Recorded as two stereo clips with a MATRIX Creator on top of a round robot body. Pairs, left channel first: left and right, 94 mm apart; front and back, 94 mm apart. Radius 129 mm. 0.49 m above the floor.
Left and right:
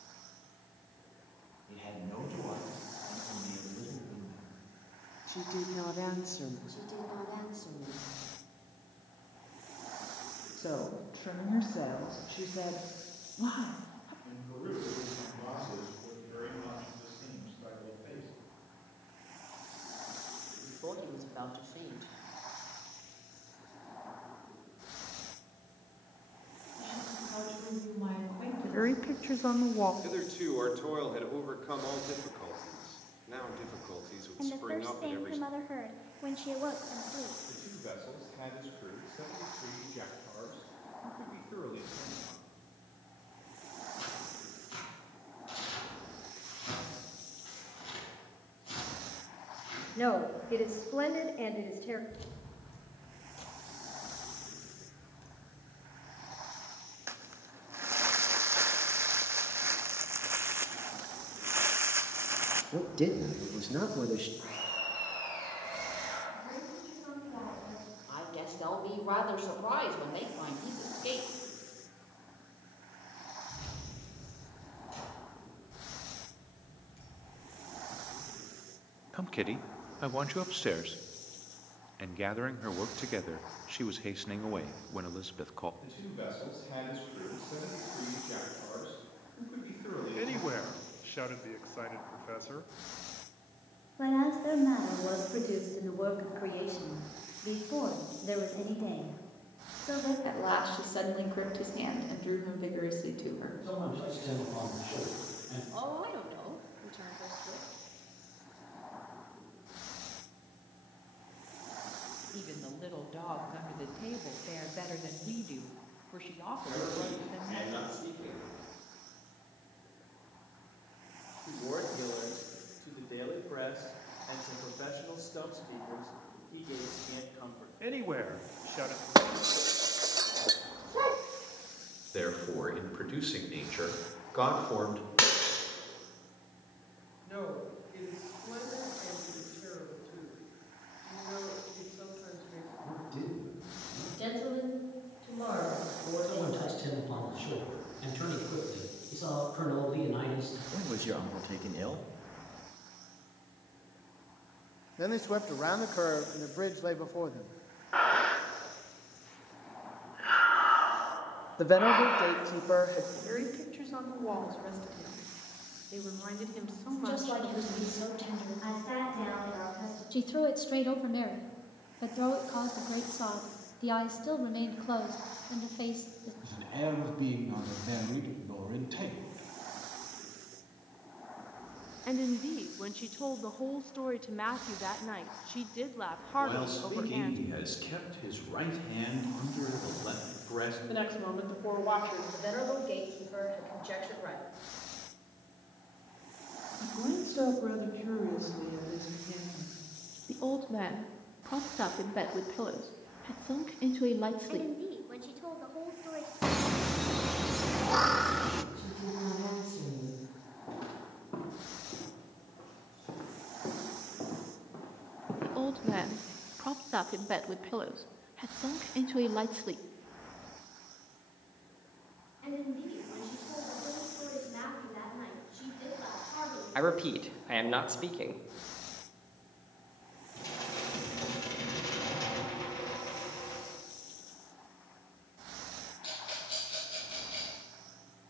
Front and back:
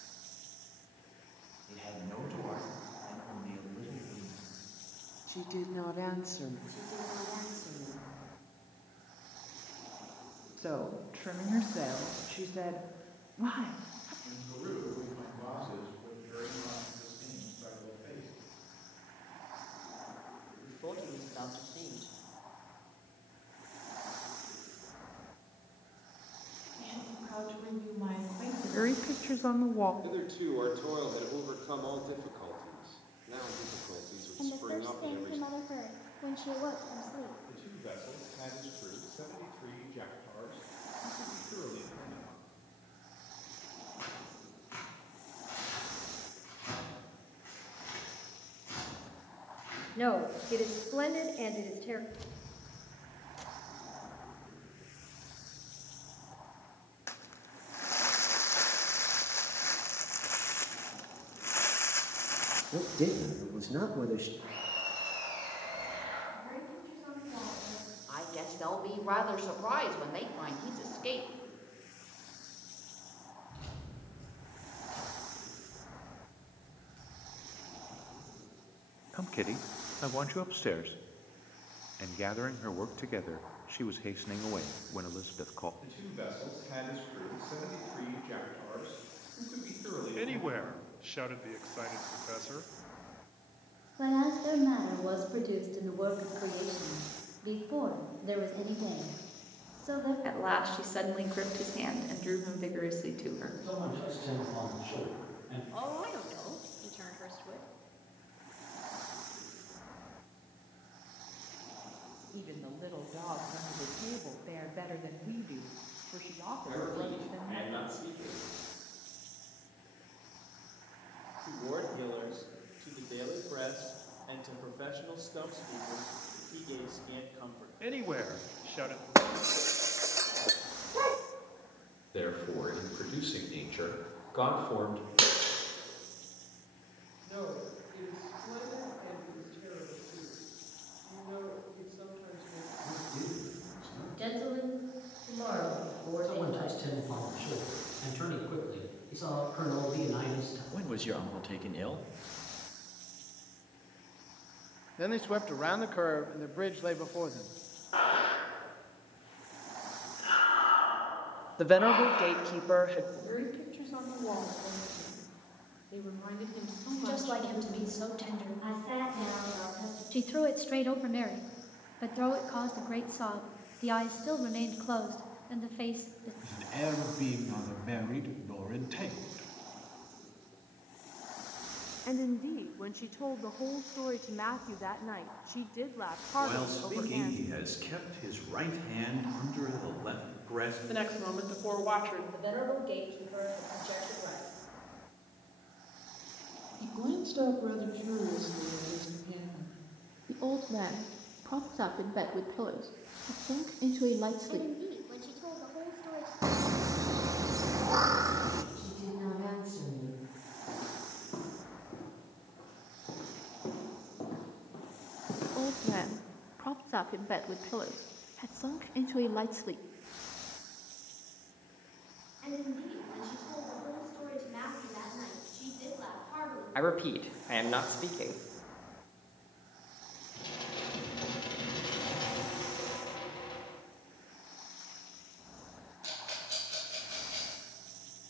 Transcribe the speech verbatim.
It had no door and only a little window. She did not answer me. She did not answer me. So, trimming her sails, she said, "Why?" In Peru, bosses were very much esteemed by their faces. We thought he was self-esteemed. Very pictures on the wall. Hitherto our toil had overcome all difficulties. Now difficulties would spring up at every... And the first thing the mother heard when she awoke from sleep. The two vessels had as crew seventy-three jack tars who could be thoroughly depended on. No, it is splendid and it is terrible. What did matter was not whether she... I guess they'll be rather surprised when they find he's escaped. Come, Kitty, I want you upstairs. And gathering her work together, she was hastening away when Elizabeth called. The two vessels had as crew seventy-three jack tars who could be thoroughly... Anywhere, shouted the excited professor. But as their matter was produced in the work of creation, before there was any day, so that at last she suddenly gripped his hand and drew him vigorously to her. Someone touched him on the shoulder, and... Oh, I don't know, returned Hurstwood. Even the little dogs under the table fare better than we do, for she often approaches them. I am not speaking. To ward healers, to the daily press, and to professional stump speakers, he gave scant comfort. Anywhere, shouted... Therefore, in producing nature, God formed... No, it is splendid and it is terrible too. Do you know, it sometimes makes... What did it matter was not... Gentlemen, tomorrow before Someone touched him upon the shoulder, and turning quickly, he saw Colonel Leonidas... When was your uncle taken ill? Then they swept around the curve, and the bridge lay before them. The venerable gatekeeper had very pictures on the walls next to him. They reminded him so much. Just like he was being so tender. I sat down in our custom. She threw it straight over Mary, but though it caused a great sob, the eyes still remained closed, and the face... with an air of being neither married nor entailed. And indeed, when she told the whole story to Matthew that night, she did laugh heartily over Anne. While speaking, he has kept his right hand under the left breast. The next moment, the four watchers... The venerable gatekeeper had conjectured right. He glanced up rather curiously at his companion. The old man, propped up in bed with pillows, had sunk into a light sleep. And indeed, when she told the whole story... She did not answer me. The old man, propped up in bed with pillows, had sunk into a light sleep. And indeed, when she told the whole story to Matthew that night, she did laugh heartily. I repeat, I am not speaking.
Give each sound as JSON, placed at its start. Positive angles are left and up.
{"t": 1.7, "sound": "a man speaking", "azimuth_deg": 95, "distance_m": 4.0}
{"t": 5.3, "sound": "a woman speaking", "azimuth_deg": 45, "distance_m": 1.2}
{"t": 6.7, "sound": "a woman speaking", "azimuth_deg": 125, "distance_m": 1.9}
{"t": 10.6, "sound": "a woman speaking", "azimuth_deg": 110, "distance_m": 1.1}
{"t": 14.2, "sound": "a man speaking", "azimuth_deg": 105, "distance_m": 7.5}
{"t": 20.6, "sound": "a woman speaking", "azimuth_deg": -35, "distance_m": 1.9}
{"t": 26.8, "sound": "a woman speaking", "azimuth_deg": 105, "distance_m": 4.5}
{"t": 28.6, "sound": "a woman speaking", "azimuth_deg": 45, "distance_m": 0.8}
{"t": 30.0, "sound": "a man speaking", "azimuth_deg": 175, "distance_m": 1.7}
{"t": 34.4, "sound": "a woman speaking", "azimuth_deg": -10, "distance_m": 1.0}
{"t": 37.5, "sound": "a man speaking", "azimuth_deg": 40, "distance_m": 1.9}
{"t": 44.0, "sound": "tearing paper", "azimuth_deg": 65, "distance_m": 4.0}
{"t": 50.0, "sound": "a woman speaking", "azimuth_deg": 55, "distance_m": 1.3}
{"t": 52.1, "sound": "keys jangling", "azimuth_deg": 90, "distance_m": 1.5}
{"t": 57.1, "sound": "crumpling", "azimuth_deg": -45, "distance_m": 0.6}
{"t": 62.7, "sound": "a man speaking", "azimuth_deg": -165, "distance_m": 1.2}
{"t": 64.4, "sound": "laughter", "azimuth_deg": 145, "distance_m": 5.0}
{"t": 66.3, "sound": "a woman speaking", "azimuth_deg": 125, "distance_m": 6.0}
{"t": 68.1, "sound": "a woman speaking", "azimuth_deg": 80, "distance_m": 2.5}
{"t": 73.5, "sound": "keys jangling", "azimuth_deg": 75, "distance_m": 4.5}
{"t": 79.1, "sound": "a man speaking", "azimuth_deg": -10, "distance_m": 0.7}
{"t": 85.8, "sound": "a man speaking", "azimuth_deg": 115, "distance_m": 3.0}
{"t": 90.2, "sound": "a man speaking", "azimuth_deg": 110, "distance_m": 1.0}
{"t": 94.0, "sound": "a woman speaking", "azimuth_deg": 145, "distance_m": 1.7}
{"t": 100.2, "sound": "a woman speaking", "azimuth_deg": 80, "distance_m": 1.9}
{"t": 103.6, "sound": "a man speaking", "azimuth_deg": 130, "distance_m": 6.0}
{"t": 105.7, "sound": "a woman speaking", "azimuth_deg": -75, "distance_m": 1.6}
{"t": 112.3, "sound": "a woman speaking", "azimuth_deg": 155, "distance_m": 1.4}
{"t": 116.7, "sound": "a man speaking", "azimuth_deg": 125, "distance_m": 7.5}
{"t": 121.5, "sound": "a man speaking", "azimuth_deg": 140, "distance_m": 1.9}
{"t": 127.8, "sound": "a man speaking", "azimuth_deg": -125, "distance_m": 1.2}
{"t": 129.2, "sound": "breaking glass", "azimuth_deg": -130, "distance_m": 0.7}
{"t": 132.1, "sound": "a man speaking", "azimuth_deg": 5, "distance_m": 2.5}
{"t": 135.2, "sound": "breaking glass", "azimuth_deg": 160, "distance_m": 3.0}
{"t": 137.2, "sound": "a woman speaking", "azimuth_deg": 165, "distance_m": 3.0}
{"t": 142.8, "sound": "a man speaking", "azimuth_deg": 95, "distance_m": 6.0}
{"t": 144.2, "sound": "a woman speaking", "azimuth_deg": 105, "distance_m": 4.5}
{"t": 146.2, "sound": "a man speaking", "azimuth_deg": 70, "distance_m": 5.5}
{"t": 150.7, "sound": "a man speaking", "azimuth_deg": -70, "distance_m": 1.4}
{"t": 155.0, "sound": "a man speaking", "azimuth_deg": 70, "distance_m": 0.8}
{"t": 157.9, "sound": "breathing", "azimuth_deg": 10, "distance_m": 1.2}
{"t": 161.6, "sound": "a woman speaking", "azimuth_deg": 85, "distance_m": 0.9}
{"t": 163.2, "sound": "a woman speaking", "azimuth_deg": 10, "distance_m": 2.0}
{"t": 166.9, "sound": "a woman speaking", "azimuth_deg": 85, "distance_m": 3.0}
{"t": 168.6, "sound": "a woman speaking", "azimuth_deg": 150, "distance_m": 7.0}
{"t": 170.1, "sound": "a woman speaking", "azimuth_deg": 70, "distance_m": 1.1}
{"t": 176.4, "sound": "a man speaking", "azimuth_deg": -95, "distance_m": 1.8}
{"t": 182.1, "sound": "a woman speaking", "azimuth_deg": 25, "distance_m": 0.7}
{"t": 186.4, "sound": "a man speaking", "azimuth_deg": 120, "distance_m": 2.0}
{"t": 190.9, "sound": "a woman speaking", "azimuth_deg": 80, "distance_m": 2.0}
{"t": 192.3, "sound": "a woman speaking", "azimuth_deg": 160, "distance_m": 3.0}
{"t": 196.8, "sound": "a woman speaking", "azimuth_deg": 150, "distance_m": 2.0}
{"t": 200.3, "sound": "a woman speaking", "azimuth_deg": 155, "distance_m": 0.8}
{"t": 204.5, "sound": "a woman speaking", "azimuth_deg": -165, "distance_m": 1.4}
{"t": 206.4, "sound": "laughter", "azimuth_deg": 180, "distance_m": 0.8}
{"t": 208.7, "sound": "a woman speaking", "azimuth_deg": 115, "distance_m": 5.0}
{"t": 210.7, "sound": "footsteps", "azimuth_deg": 45, "distance_m": 4.0}
{"t": 215.4, "sound": "a woman speaking", "azimuth_deg": -30, "distance_m": 0.7}
{"t": 222.4, "sound": "a woman speaking", "azimuth_deg": 90, "distance_m": 6.5}
{"t": 226.8, "sound": "a man speaking", "azimuth_deg": -30, "distance_m": 1.1}
{"t": 230.3, "sound": "dishes clattering", "azimuth_deg": 40, "distance_m": 1.9}
{"t": 236.0, "sound": "a rattle", "azimuth_deg": 125, "distance_m": 5.0}